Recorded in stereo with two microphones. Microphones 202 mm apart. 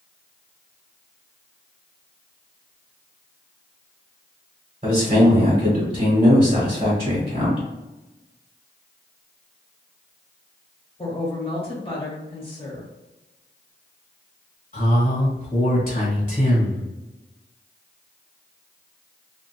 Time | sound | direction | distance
4.8 | a man speaking | 30° right (ahead or behind) | 1.6 m
11.0 | a woman speaking | 30° left (ahead or behind) | 1.3 m
14.7 | a man speaking | 40° left (ahead or behind) | 1.2 m